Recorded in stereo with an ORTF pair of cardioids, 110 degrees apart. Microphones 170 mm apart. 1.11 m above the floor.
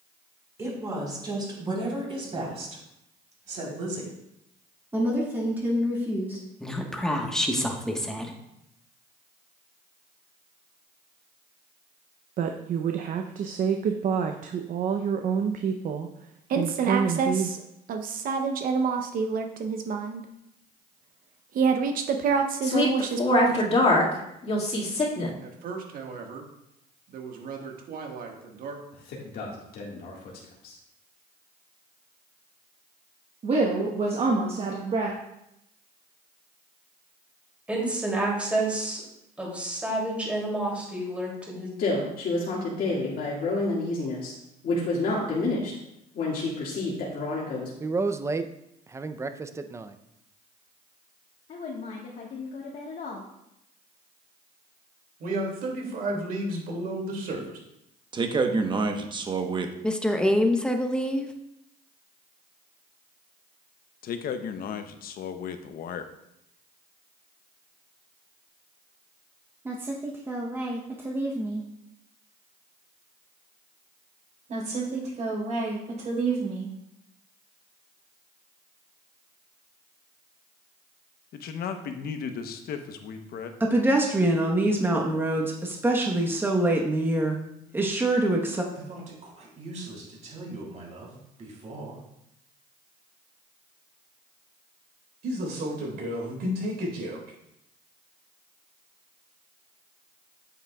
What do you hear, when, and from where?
0.6 s a woman speaking: 20° right, 4.5 m; by 4.1 s 55° right, 3.5 m
4.9 s a woman speaking: 10° right, 2 m
6.6 s a woman speaking: 5° left, 1.2 m
12.4 s a woman speaking: 55° right, 0.6 m
16.5 s a woman speaking: 55° right, 0.7 m
22.6 s a woman speaking: 40° left, 2 m
25.4 s a man speaking: 60° right, 1.6 m
28.9 s a man speaking: 65° left, 1.7 m
33.4 s a woman speaking: 35° right, 1.2 m
37.7 s a woman speaking: 10° right, 2.5 m
41.8 s a woman speaking: 60° left, 2.0 m
47.8 s a man speaking: 15° right, 0.5 m
51.5 s a woman speaking: 50° left, 1.4 m
55.2 s a man speaking: 60° right, 2.5 m
58.1 s a man speaking: 30° right, 1.0 m
59.8 s a woman speaking: 5° left, 0.9 m
64.0 s a man speaking: 65° left, 0.7 m
69.7 s a woman speaking: 15° right, 0.8 m
74.5 s a woman speaking: 45° right, 4 m
81.3 s a man speaking: 65° left, 0.9 m
83.6 s a woman speaking: 15° right, 1.1 m
88.7 s a man speaking: 45° right, 3.5 m
95.2 s a man speaking: 70° right, 4 m